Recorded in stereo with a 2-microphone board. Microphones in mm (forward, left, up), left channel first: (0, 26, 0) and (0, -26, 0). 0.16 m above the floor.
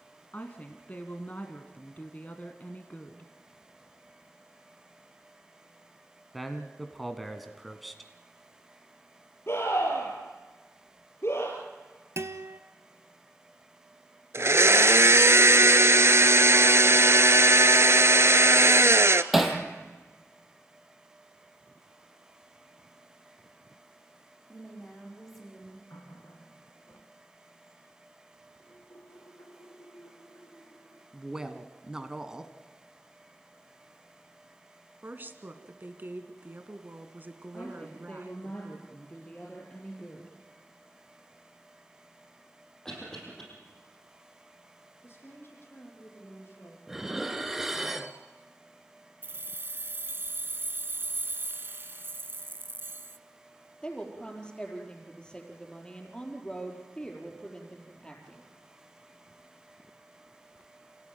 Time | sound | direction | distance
0.3 | a woman speaking | 30° left (ahead or behind) | 1.4 m
6.3 | a man speaking | centre (ahead or behind) | 1.3 m
9.5 | a scream | 50° left (ahead or behind) | 3.5 m
12.2 | a guitar | 60° right (ahead or behind) | 1.3 m
14.3 | a blender | 60° right (ahead or behind) | 0.7 m
19.3 | hammering | 5° right (ahead or behind) | 2.5 m
24.5 | a woman speaking | 5° left (ahead or behind) | 7.5 m
25.9 | a running tap | 70° left (ahead or behind) | 6 m
31.1 | a woman speaking | 10° right (ahead or behind) | 1.3 m
35.0 | a woman speaking | 40° right (ahead or behind) | 1.8 m
37.5 | a woman speaking | 25° left (ahead or behind) | 3.5 m
42.9 | a cough | 10° left (ahead or behind) | 7.5 m
45.0 | a woman speaking | 45° left (ahead or behind) | 6.5 m
46.9 | dishes clattering | 5° right (ahead or behind) | 1.3 m
49.2 | keys jangling | 45° right (ahead or behind) | 1.0 m
53.8 | a woman speaking | 15° left (ahead or behind) | 4.5 m